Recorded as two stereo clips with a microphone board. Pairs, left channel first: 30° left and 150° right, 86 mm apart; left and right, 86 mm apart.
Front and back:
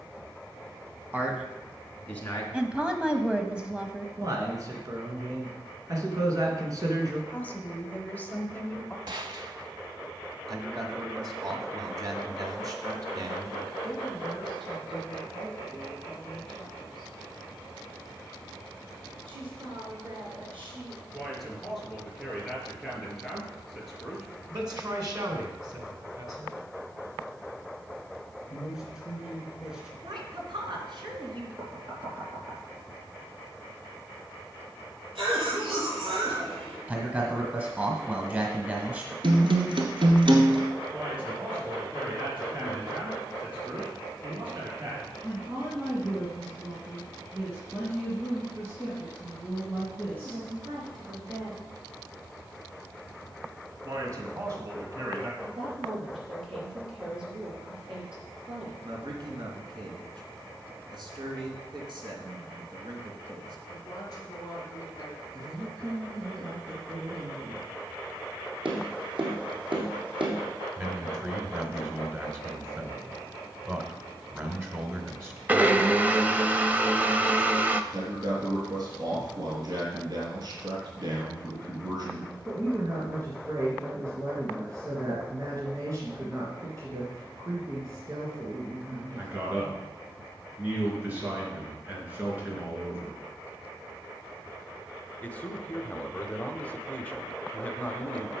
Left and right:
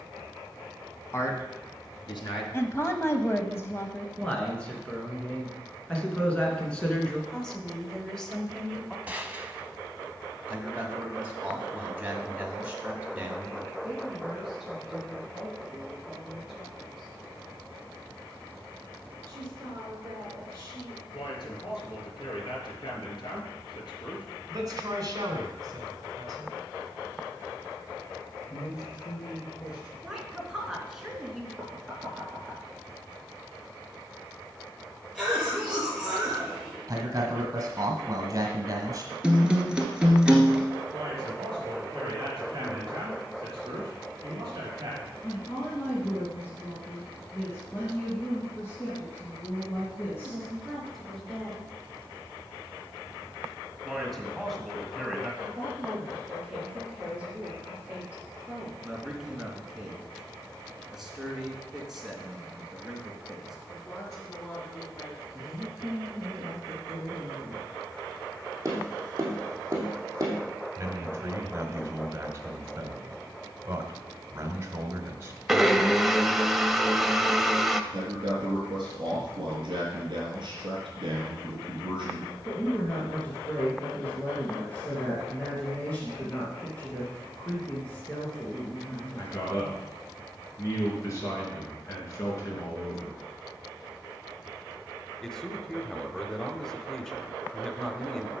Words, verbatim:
Art this night. And upon my word, Miss Wofford. Why, it's just for our own game. I suppose I've considered your... Possibly there is something you are. Have you got rid of us off with the Jack and Devil struck down? She saw that she... Why, it's impossible to carry that to Camden Township, such proof. Let's try shouting, said the professor. Right, Papa, surely you... Tiger got the request off while Jack and Devil struck. Why, it's impossible to carry that to Camden Township, such proof. You must have a cab. Upon my word, Miss Wofford, there's plenty of room for skeptics in a world like this. There's practically dead. Why, it's impossible to carry that. At that moment, there came from Harry's room a faint cry. Maverick came out of the cave. A sturdy, thick-set man with a wrinkled face. The glass of the water being right. Many a tree have these old axemen felled, but round-shouldered and Tiger got the request off while Jack and Daniel tracked down for the conversion. But we were not much afraid what was letting us, so that imagination could not picture them creeping stealthily behind. I got up, kneeled beside him, and felt him all over. It soon appeared, however, that on this occasion he had not any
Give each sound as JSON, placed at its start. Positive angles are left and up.
{"t": 1.1, "sound": "a man speaking", "azimuth_deg": 145, "distance_m": 2.0}
{"t": 2.5, "sound": "a woman speaking", "azimuth_deg": 135, "distance_m": 1.3}
{"t": 4.2, "sound": "a man speaking", "azimuth_deg": 165, "distance_m": 3.0}
{"t": 7.3, "sound": "a woman speaking", "azimuth_deg": 20, "distance_m": 1.3}
{"t": 9.1, "sound": "a gunshot", "azimuth_deg": -155, "distance_m": 0.8}
{"t": 10.5, "sound": "a man speaking", "azimuth_deg": -155, "distance_m": 2.0}
{"t": 13.8, "sound": "a woman speaking", "azimuth_deg": -175, "distance_m": 5.5}
{"t": 19.3, "sound": "a woman speaking", "azimuth_deg": -135, "distance_m": 4.5}
{"t": 21.1, "sound": "a man speaking", "azimuth_deg": 120, "distance_m": 4.0}
{"t": 24.5, "sound": "a man speaking", "azimuth_deg": -125, "distance_m": 2.5}
{"t": 28.5, "sound": "a man speaking", "azimuth_deg": 125, "distance_m": 4.0}
{"t": 30.0, "sound": "a woman speaking", "azimuth_deg": -170, "distance_m": 3.0}
{"t": 31.6, "sound": "knocking", "azimuth_deg": 175, "distance_m": 2.5}
{"t": 35.1, "sound": "a cough", "azimuth_deg": -170, "distance_m": 4.5}
{"t": 36.9, "sound": "a man speaking", "azimuth_deg": -85, "distance_m": 1.5}
{"t": 39.2, "sound": "a guitar", "azimuth_deg": -165, "distance_m": 1.8}
{"t": 40.9, "sound": "a man speaking", "azimuth_deg": -140, "distance_m": 4.0}
{"t": 45.2, "sound": "a woman speaking", "azimuth_deg": 150, "distance_m": 2.5}
{"t": 50.2, "sound": "a woman speaking", "azimuth_deg": 180, "distance_m": 4.5}
{"t": 53.8, "sound": "a man speaking", "azimuth_deg": 180, "distance_m": 1.6}
{"t": 55.4, "sound": "a woman speaking", "azimuth_deg": -165, "distance_m": 5.0}
{"t": 58.8, "sound": "a man speaking", "azimuth_deg": -175, "distance_m": 3.0}
{"t": 63.7, "sound": "a woman speaking", "azimuth_deg": 65, "distance_m": 2.0}
{"t": 65.3, "sound": "a woman speaking", "azimuth_deg": -175, "distance_m": 2.5}
{"t": 68.7, "sound": "tapping", "azimuth_deg": -140, "distance_m": 3.0}
{"t": 70.8, "sound": "a man speaking", "azimuth_deg": -115, "distance_m": 1.7}
{"t": 75.5, "sound": "a blender", "azimuth_deg": -170, "distance_m": 0.7}
{"t": 77.9, "sound": "a man speaking", "azimuth_deg": -120, "distance_m": 5.0}
{"t": 82.5, "sound": "a woman speaking", "azimuth_deg": 165, "distance_m": 3.0}
{"t": 89.2, "sound": "a man speaking", "azimuth_deg": 140, "distance_m": 4.5}
{"t": 95.2, "sound": "a man speaking", "azimuth_deg": 20, "distance_m": 0.9}